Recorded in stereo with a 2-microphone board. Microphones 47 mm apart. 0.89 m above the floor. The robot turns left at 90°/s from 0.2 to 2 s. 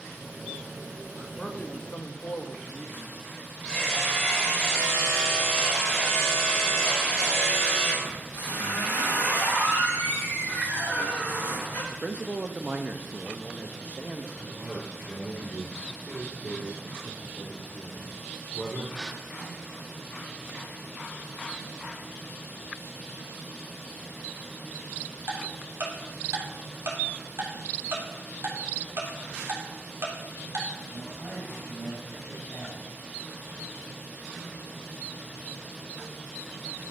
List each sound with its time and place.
1.4 s a man speaking: 170° left, 1.1 m; by 3.2 s 110° left, 1.1 m
3.6 s hammering: 15° left (ahead or behind), 5 m
8.1 s a squeak: 40° left (ahead or behind), 6 m
11.9 s a man speaking: 35° right (ahead or behind), 0.6 m
14.4 s a man speaking: 15° right (ahead or behind), 2.5 m
18.9 s a gasp: 5° left (ahead or behind), 1.2 m
25.3 s ticking: 65° right (ahead or behind), 3 m
30.9 s a man speaking: 5° left (ahead or behind), 4.5 m